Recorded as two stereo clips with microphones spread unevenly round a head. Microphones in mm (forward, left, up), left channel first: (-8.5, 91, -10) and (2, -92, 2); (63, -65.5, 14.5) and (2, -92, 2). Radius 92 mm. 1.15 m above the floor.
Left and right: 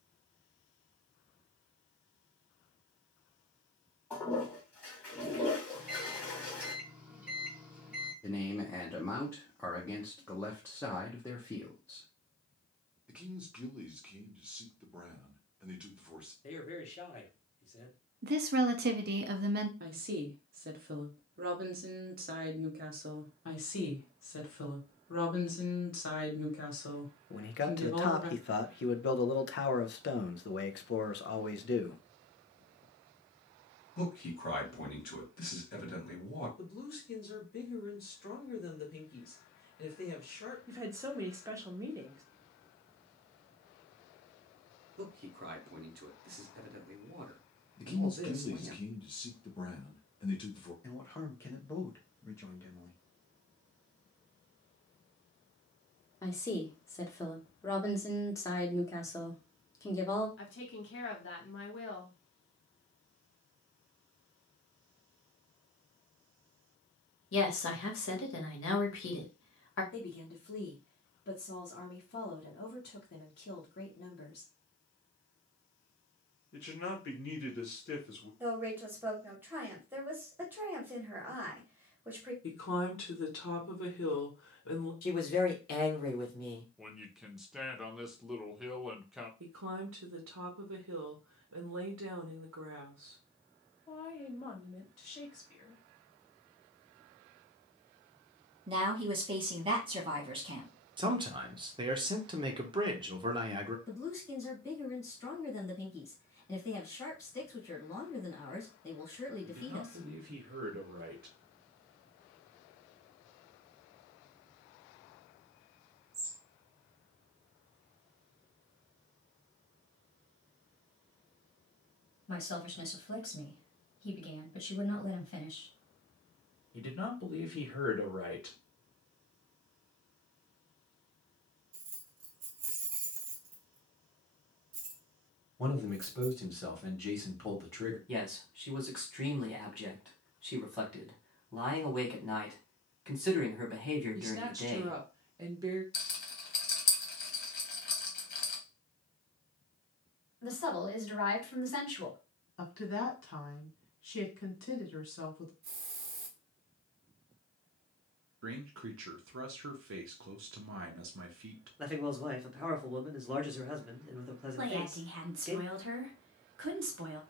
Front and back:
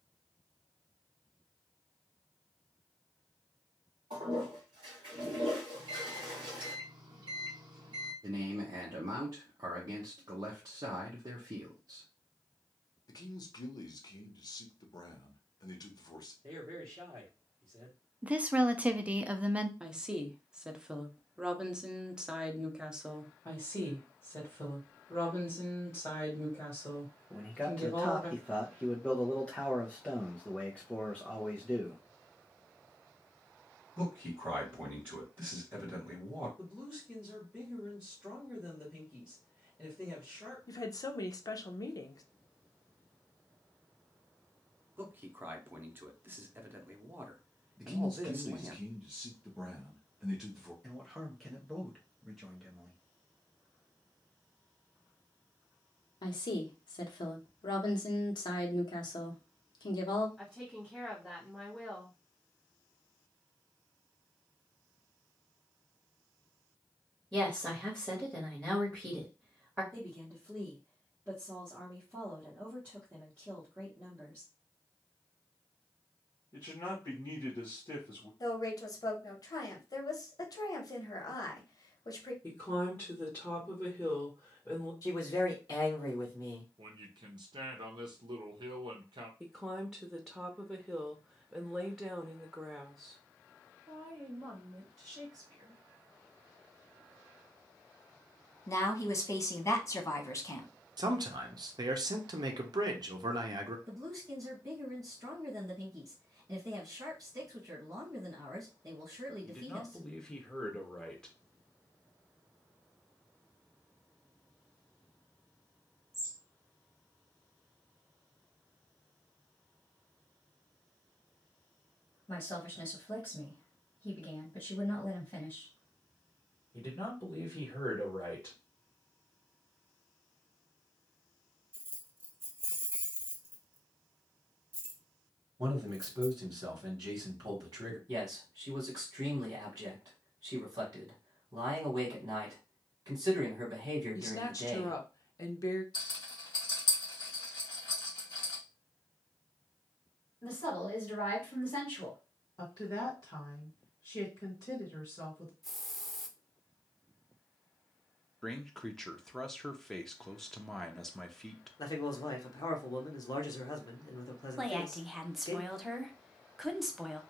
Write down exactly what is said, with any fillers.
The name and amount are against the left side of their fields. The king's gillies came to seek the bran, and they took the force. They are very shy, he said. This relativity of the men... I see, said Philip. Robinson sighed Newcastle. I see, said Philip. Robinson sighed Newcastle. When he got to the top, he thought he would build a little tower of stones, the way explorers always do. Look, he cried, pointing to it. This is evidently water. The Blueskins are bigger and stronger than the Pinkies. And if they have sharp... We've had so many special meetings. Look, he cried, pointing to it. This is evidently water. The king's gillies came to seek the bran, and they took the force. And what harm can it bode? Rejoined Emily. I see, said Philip. Robinson sighed Newcastle. Can give all... I've taken care of that in my will. Yes, I have said it, and I now repeat it. Our they began to flee, but Saul's army followed and overtook them and killed great numbers. It should not be kneaded as stiff as we... Though Rachel spoke no triumph, there was a triumph in her eye, which... Pre he climbed to the top of a hill, and... She was very angry with me. When you can stand on this little hill and count... He climbed to the top of a hill and lay down in the grass. Why a monument to Shakespeare? Now he was facing that survivor's camp. Sometimes they are sent to make a bridge over Niagara. The Blueskins are bigger and stronger than the Pinkies, and if they have sharp sticks which are longer than ours, they will surely defeat us. I did not believe he heard aright. My selfishness afflicts me, he began, but she would not let him finish. He did not believe he heard aright. One of them exposed himself, and Jason pulled the trigger. Yes, she was extremely abject, she reflected, lying awake at night, considering her behavior he during the day. He snatched her up and buried... The subtle is derived from the sensual. Up to that time, she had contented herself with... Strange creature thrust her face close to mine as my feet. Leffingwell's wife, a powerful woman as large as her husband, and with a pleasant Play face. Play acting hadn't spoiled her. Couldn't spoil.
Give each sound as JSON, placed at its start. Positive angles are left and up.
{"t": 4.1, "sound": "a toilet flushing", "azimuth_deg": 175, "distance_m": 1.2}
{"t": 5.7, "sound": "a microwave", "azimuth_deg": -170, "distance_m": 0.8}
{"t": 8.2, "sound": "a man speaking", "azimuth_deg": 170, "distance_m": 0.6}
{"t": 13.1, "sound": "a man speaking", "azimuth_deg": 0, "distance_m": 0.8}
{"t": 16.4, "sound": "a man speaking", "azimuth_deg": 145, "distance_m": 1.0}
{"t": 18.2, "sound": "a woman speaking", "azimuth_deg": -105, "distance_m": 0.5}
{"t": 19.8, "sound": "a woman speaking", "azimuth_deg": -95, "distance_m": 0.7}
{"t": 23.4, "sound": "a woman speaking", "azimuth_deg": 100, "distance_m": 1.4}
{"t": 27.3, "sound": "a man speaking", "azimuth_deg": 105, "distance_m": 0.5}
{"t": 34.0, "sound": "a man speaking", "azimuth_deg": 135, "distance_m": 1.3}
{"t": 36.6, "sound": "a woman speaking", "azimuth_deg": 125, "distance_m": 1.2}
{"t": 40.7, "sound": "a woman speaking", "azimuth_deg": -10, "distance_m": 0.7}
{"t": 45.0, "sound": "a man speaking", "azimuth_deg": -115, "distance_m": 0.8}
{"t": 47.8, "sound": "a man speaking", "azimuth_deg": 135, "distance_m": 0.6}
{"t": 50.8, "sound": "a man speaking", "azimuth_deg": 140, "distance_m": 0.7}
{"t": 56.2, "sound": "a woman speaking", "azimuth_deg": 20, "distance_m": 0.8}
{"t": 60.4, "sound": "a woman speaking", "azimuth_deg": 120, "distance_m": 1.2}
{"t": 67.3, "sound": "a woman speaking", "azimuth_deg": 110, "distance_m": 1.2}
{"t": 69.9, "sound": "a woman speaking", "azimuth_deg": 130, "distance_m": 1.0}
{"t": 76.5, "sound": "a man speaking", "azimuth_deg": 70, "distance_m": 1.1}
{"t": 78.4, "sound": "a woman speaking", "azimuth_deg": -5, "distance_m": 1.0}
{"t": 82.4, "sound": "a woman speaking", "azimuth_deg": 95, "distance_m": 1.2}
{"t": 85.0, "sound": "a man speaking", "azimuth_deg": 70, "distance_m": 1.0}
{"t": 86.8, "sound": "a man speaking", "azimuth_deg": -175, "distance_m": 0.7}
{"t": 89.4, "sound": "a woman speaking", "azimuth_deg": -80, "distance_m": 0.7}
{"t": 93.9, "sound": "a woman speaking", "azimuth_deg": 160, "distance_m": 1.3}
{"t": 98.7, "sound": "a woman speaking", "azimuth_deg": -20, "distance_m": 1.0}
{"t": 101.0, "sound": "a man speaking", "azimuth_deg": -155, "distance_m": 0.7}
{"t": 103.9, "sound": "a woman speaking", "azimuth_deg": 165, "distance_m": 1.5}
{"t": 109.5, "sound": "a man speaking", "azimuth_deg": -65, "distance_m": 0.7}
{"t": 116.1, "sound": "a bird", "azimuth_deg": -125, "distance_m": 0.9}
{"t": 122.3, "sound": "a woman speaking", "azimuth_deg": 85, "distance_m": 1.5}
{"t": 126.7, "sound": "a man speaking", "azimuth_deg": 90, "distance_m": 1.4}
{"t": 131.7, "sound": "keys jangling", "azimuth_deg": -95, "distance_m": 0.9}
{"t": 135.6, "sound": "a man speaking", "azimuth_deg": 165, "distance_m": 1.3}
{"t": 138.1, "sound": "a man speaking", "azimuth_deg": 170, "distance_m": 1.4}
{"t": 144.2, "sound": "a woman speaking", "azimuth_deg": -15, "distance_m": 0.7}
{"t": 145.9, "sound": "a rattle", "azimuth_deg": 50, "distance_m": 1.1}
{"t": 150.4, "sound": "a woman speaking", "azimuth_deg": 80, "distance_m": 1.4}
{"t": 152.6, "sound": "a woman speaking", "azimuth_deg": 80, "distance_m": 1.5}
{"t": 155.6, "sound": "a hiss", "azimuth_deg": -80, "distance_m": 0.8}
{"t": 158.4, "sound": "a man speaking", "azimuth_deg": -65, "distance_m": 0.5}
{"t": 161.8, "sound": "a man speaking", "azimuth_deg": 0, "distance_m": 0.8}
{"t": 164.6, "sound": "a woman speaking", "azimuth_deg": -75, "distance_m": 0.9}